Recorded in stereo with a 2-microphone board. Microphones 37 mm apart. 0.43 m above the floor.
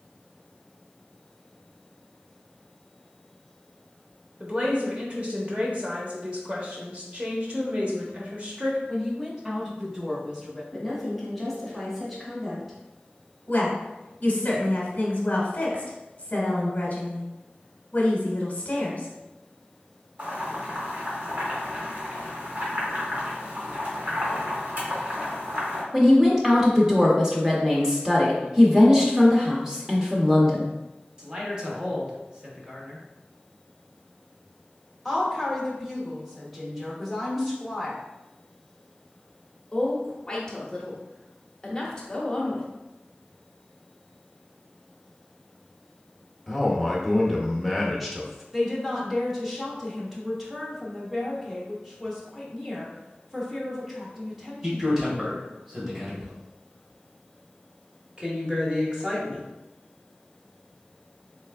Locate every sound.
4.4 s a woman speaking: 35° right (ahead or behind), 1.0 m
8.9 s a woman speaking: 25° right (ahead or behind), 1.8 m
10.7 s a woman speaking: centre (ahead or behind), 1.4 m
13.5 s a woman speaking: 40° left (ahead or behind), 1.1 m
20.2 s boiling: 50° right (ahead or behind), 1.3 m
25.9 s a woman speaking: 15° right (ahead or behind), 0.8 m
31.2 s a man speaking: 20° right (ahead or behind), 0.8 m
35.0 s a woman speaking: 5° right (ahead or behind), 1.0 m
39.7 s a woman speaking: 20° left (ahead or behind), 0.9 m
46.5 s a man speaking: 5° right (ahead or behind), 0.8 m
48.5 s a woman speaking: 5° right (ahead or behind), 0.9 m
54.6 s a man speaking: 15° right (ahead or behind), 1.7 m
58.2 s a woman speaking: 25° right (ahead or behind), 0.9 m